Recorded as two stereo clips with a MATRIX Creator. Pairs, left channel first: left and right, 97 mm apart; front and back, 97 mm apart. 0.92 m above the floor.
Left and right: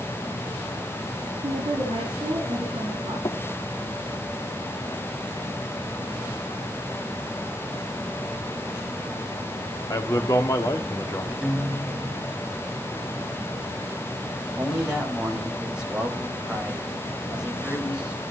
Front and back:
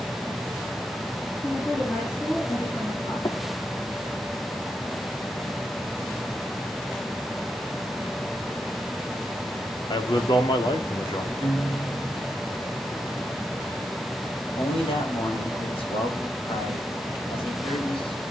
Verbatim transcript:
Into the high school and become a cop. I've lived all my life in the jungle. Only that one is welcomed by as a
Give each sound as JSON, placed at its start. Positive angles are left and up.
{"t": 1.4, "sound": "a woman speaking", "azimuth_deg": -60, "distance_m": 7.5}
{"t": 3.2, "sound": "tapping", "azimuth_deg": 45, "distance_m": 2.0}
{"t": 9.9, "sound": "a man speaking", "azimuth_deg": 35, "distance_m": 1.8}
{"t": 11.4, "sound": "a guitar", "azimuth_deg": -5, "distance_m": 5.0}
{"t": 14.6, "sound": "a man speaking", "azimuth_deg": -10, "distance_m": 4.5}